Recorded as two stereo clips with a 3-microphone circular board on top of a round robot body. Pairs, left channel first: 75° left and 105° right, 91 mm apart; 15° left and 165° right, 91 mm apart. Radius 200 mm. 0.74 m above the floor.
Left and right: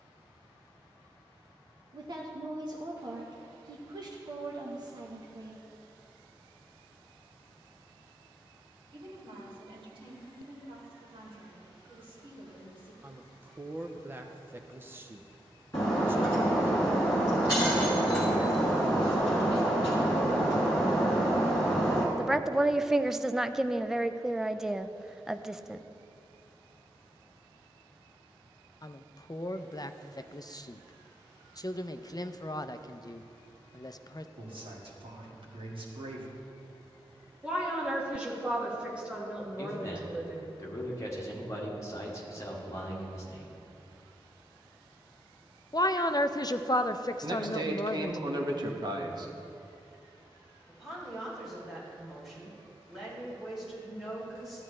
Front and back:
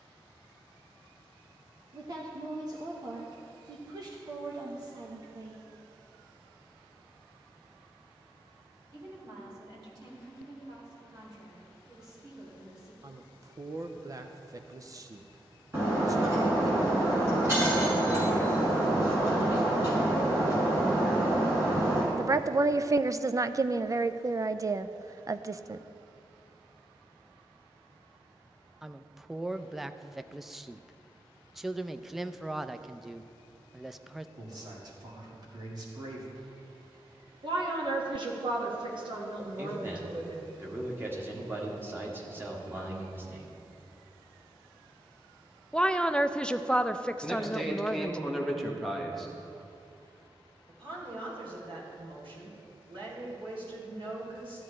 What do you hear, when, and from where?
1.9 s a woman speaking: 130° right, 1.2 m
8.9 s a woman speaking: 120° right, 2.5 m
13.0 s a woman speaking: 155° right, 0.8 m
15.7 s breaking glass: 135° left, 0.8 m
22.1 s a woman speaking: 175° left, 0.6 m
28.8 s a woman speaking: 110° left, 0.6 m
34.4 s a man speaking: 120° right, 2.0 m
37.4 s a woman speaking: straight behind, 1.7 m
39.6 s a man speaking: 130° left, 1.7 m
45.7 s a woman speaking: 95° left, 0.6 m
47.2 s a man speaking: 75° right, 1.5 m
50.7 s a woman speaking: 170° left, 3 m